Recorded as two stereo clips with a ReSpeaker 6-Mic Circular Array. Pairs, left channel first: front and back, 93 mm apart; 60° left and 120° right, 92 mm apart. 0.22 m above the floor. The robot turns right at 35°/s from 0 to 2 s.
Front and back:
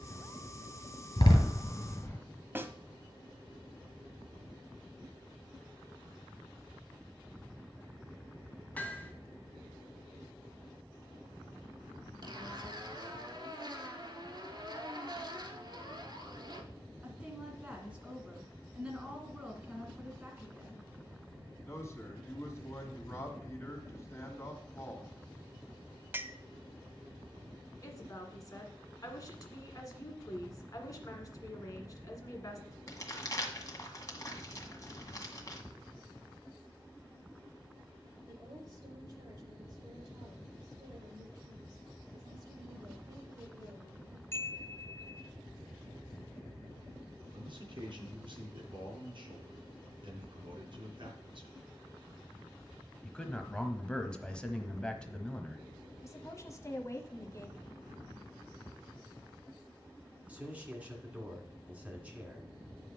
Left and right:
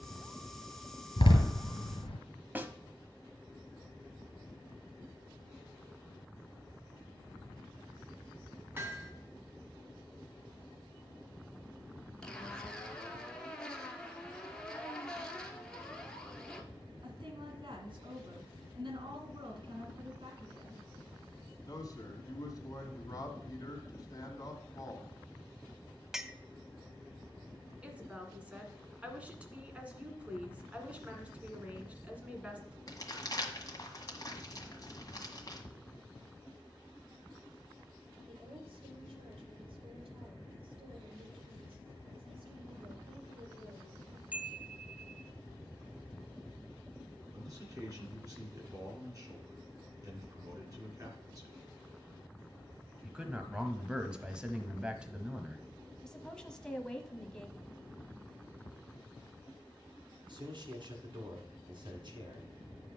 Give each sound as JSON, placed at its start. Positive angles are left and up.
{"t": 1.2, "sound": "a door slam", "azimuth_deg": 30, "distance_m": 2.5}
{"t": 2.5, "sound": "a snare drum", "azimuth_deg": -160, "distance_m": 0.8}
{"t": 8.8, "sound": "hammering", "azimuth_deg": -65, "distance_m": 1.5}
{"t": 12.2, "sound": "a zipper", "azimuth_deg": 145, "distance_m": 1.2}
{"t": 17.0, "sound": "a woman speaking", "azimuth_deg": -105, "distance_m": 2.5}
{"t": 21.6, "sound": "a man speaking", "azimuth_deg": 40, "distance_m": 2.0}
{"t": 26.1, "sound": "a clink", "azimuth_deg": 160, "distance_m": 0.5}
{"t": 27.8, "sound": "a woman speaking", "azimuth_deg": -45, "distance_m": 1.9}
{"t": 32.9, "sound": "crumpling", "azimuth_deg": 35, "distance_m": 1.8}
{"t": 38.3, "sound": "a woman speaking", "azimuth_deg": -135, "distance_m": 4.0}
{"t": 44.3, "sound": "a chime", "azimuth_deg": -50, "distance_m": 0.5}
{"t": 47.3, "sound": "a man speaking", "azimuth_deg": -170, "distance_m": 3.0}
{"t": 53.0, "sound": "a man speaking", "azimuth_deg": -60, "distance_m": 0.9}
{"t": 56.0, "sound": "a woman speaking", "azimuth_deg": -15, "distance_m": 1.1}
{"t": 60.3, "sound": "a man speaking", "azimuth_deg": -110, "distance_m": 2.5}